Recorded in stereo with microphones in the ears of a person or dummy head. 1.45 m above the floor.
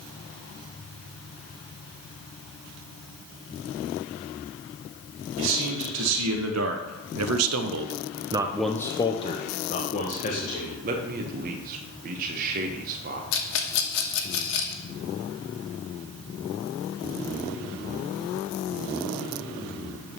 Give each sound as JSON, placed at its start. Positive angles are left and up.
{"t": 5.4, "sound": "a man speaking", "side_deg": -75, "distance_m": 2.5}
{"t": 10.8, "sound": "a man speaking", "side_deg": -45, "distance_m": 1.0}
{"t": 13.3, "sound": "a rattle", "side_deg": 70, "distance_m": 1.1}